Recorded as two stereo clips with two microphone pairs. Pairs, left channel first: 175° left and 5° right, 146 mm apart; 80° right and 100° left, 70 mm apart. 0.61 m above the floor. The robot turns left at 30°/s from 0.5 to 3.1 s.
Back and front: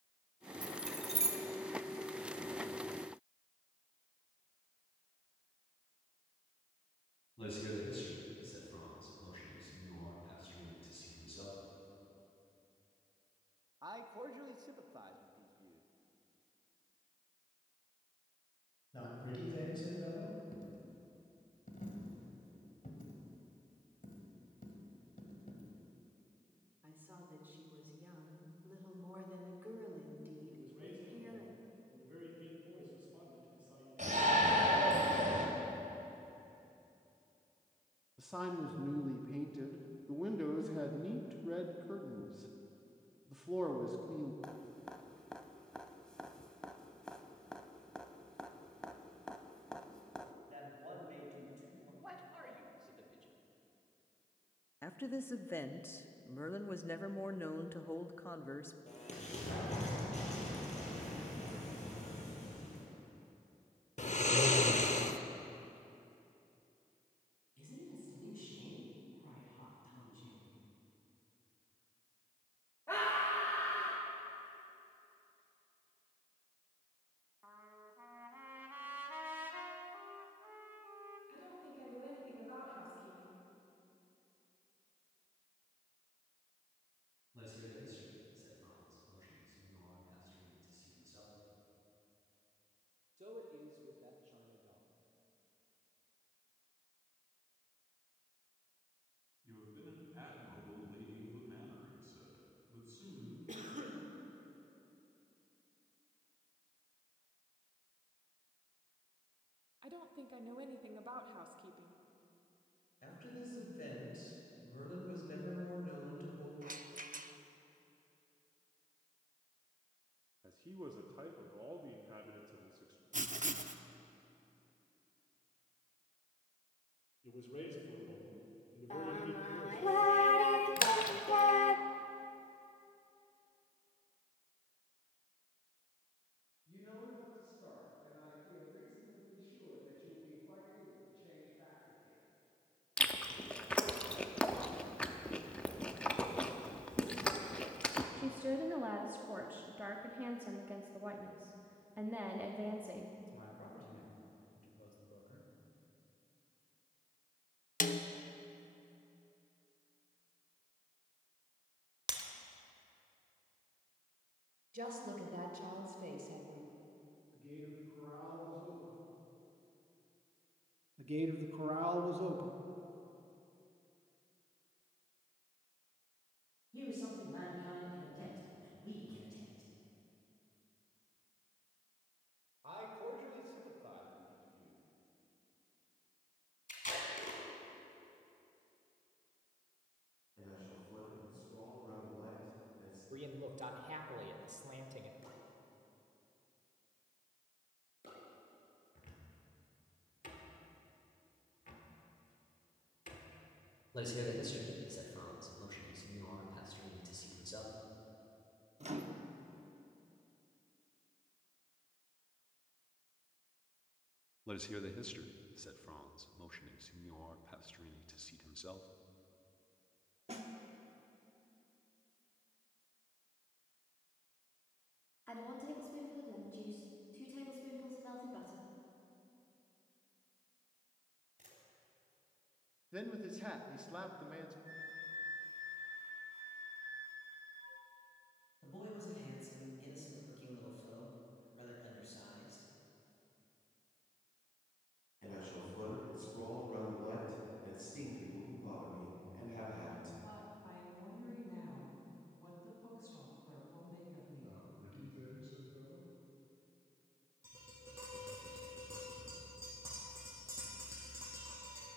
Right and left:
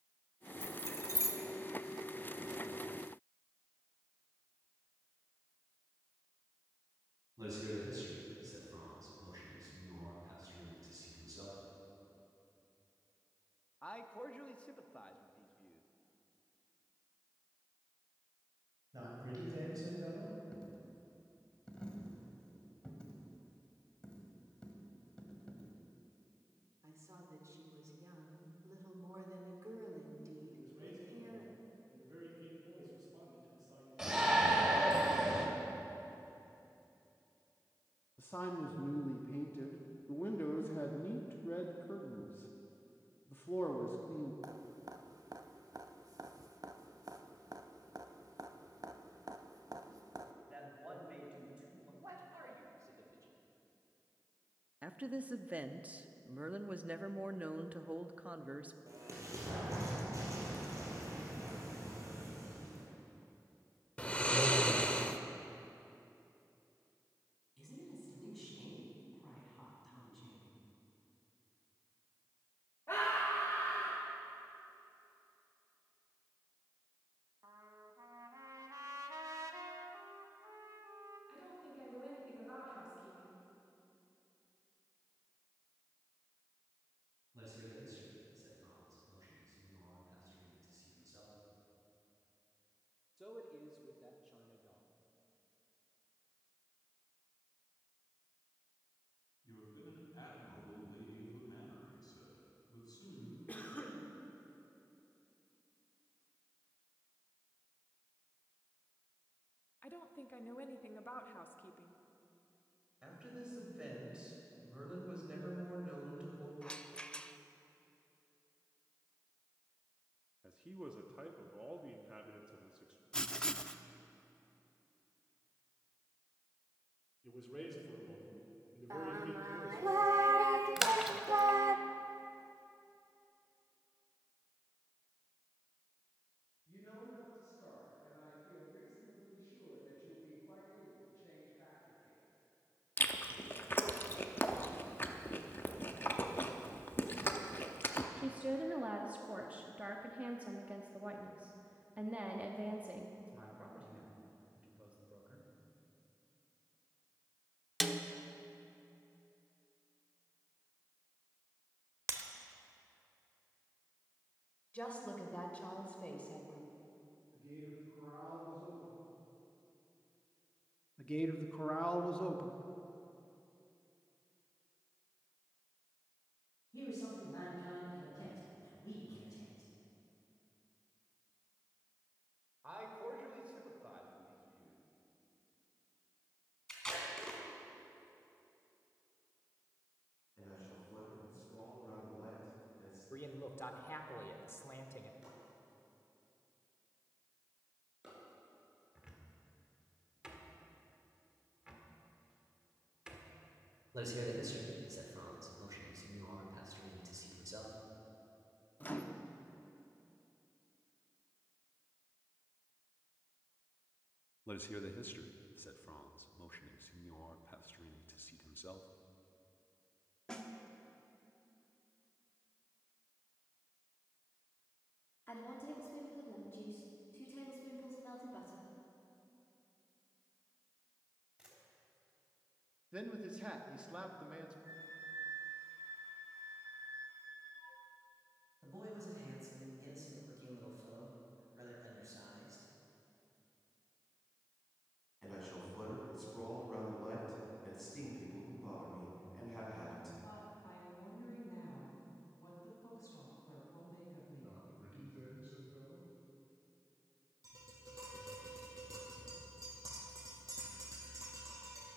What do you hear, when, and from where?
0.6 s keys jangling: 25° right, 1.2 m; by 1.4 s 50° right, 1.2 m
7.4 s a man speaking: 130° left, 6 m
13.8 s a man speaking: 25° right, 0.7 m
18.9 s a man speaking: 120° left, 4 m
20.5 s a dropped coin: 155° right, 1.6 m
26.8 s a woman speaking: 70° left, 2 m
30.5 s a man speaking: 75° left, 5.5 m
34.0 s a shout: 20° left, 3 m
38.2 s a man speaking: 90° right, 0.8 m
44.4 s dripping: 95° left, 0.8 m
50.5 s a man speaking: 30° left, 3.5 m
52.0 s a man speaking: 80° left, 1.9 m
54.8 s a woman speaking: 125° left, 0.5 m
58.9 s an explosion: 140° left, 3 m
64.0 s snoring: 150° right, 0.6 m
67.6 s a woman speaking: 165° right, 4.5 m
72.9 s a scream: 115° right, 1.8 m
77.4 s a trumpet: 70° left, 1.0 m
81.3 s a woman speaking: straight behind, 6 m
87.3 s a man speaking: 65° left, 5 m
93.2 s a man speaking: 15° left, 1.0 m
99.4 s a man speaking: 75° right, 3.5 m
103.5 s a cough: 15° right, 1.6 m
109.8 s a woman speaking: 35° right, 0.7 m
113.0 s a woman speaking: 175° left, 3.5 m
116.6 s a rattle: 5° right, 0.5 m
120.4 s a man speaking: 35° left, 0.7 m
123.1 s writing: straight ahead, 0.5 m
127.2 s a man speaking: 165° right, 2 m
128.9 s singing: 140° left, 0.5 m
130.8 s a splash: 175° right, 0.9 m
136.7 s a woman speaking: 135° right, 6 m
143.0 s chewing: 110° right, 0.7 m
148.2 s a woman speaking: 60° left, 0.8 m
153.3 s a man speaking: 165° left, 2.5 m
157.8 s a snare drum: 170° right, 0.7 m
162.1 s breaking glass: 55° left, 1.0 m
164.7 s a woman speaking: 10° right, 2 m
167.3 s a man speaking: 85° left, 6 m
171.0 s a man speaking: 5° right, 0.8 m
176.7 s a man speaking: 120° right, 5.5 m
182.6 s a man speaking: 35° left, 2.5 m
186.7 s tape being pulled: 160° right, 2.5 m
190.4 s a man speaking: 125° right, 5.5 m
193.1 s a man speaking: 30° right, 1.3 m
195.2 s chopping: straight behind, 6 m
198.9 s a cupboard door: 175° left, 1.6 m
203.9 s a man speaking: 120° left, 2.5 m
208.8 s a microwave: 20° right, 0.7 m
214.5 s a man speaking: 105° right, 0.6 m
220.3 s a snare drum: 5° right, 1.2 m
225.3 s a woman speaking: 115° right, 1.6 m
231.4 s a camera shutter: 25° left, 3.5 m
232.9 s a man speaking: 65° left, 1.0 m
234.7 s a flute: 65° left, 3 m
238.6 s a man speaking: 135° left, 4 m
245.2 s a man speaking: 165° right, 6 m
250.2 s a woman speaking: 115° right, 5 m
254.4 s a man speaking: 40° left, 3 m
257.4 s tapping: 65° left, 4.5 m